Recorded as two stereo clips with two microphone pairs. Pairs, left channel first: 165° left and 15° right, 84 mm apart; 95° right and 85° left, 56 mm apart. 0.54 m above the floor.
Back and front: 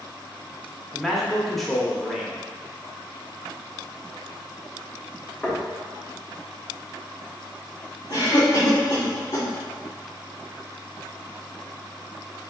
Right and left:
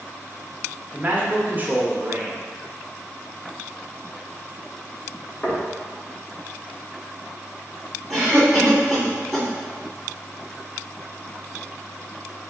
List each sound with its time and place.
0.9 s a man speaking: 80° left, 0.7 m
5.4 s knocking: 125° right, 0.7 m
8.1 s a cough: 170° right, 1.6 m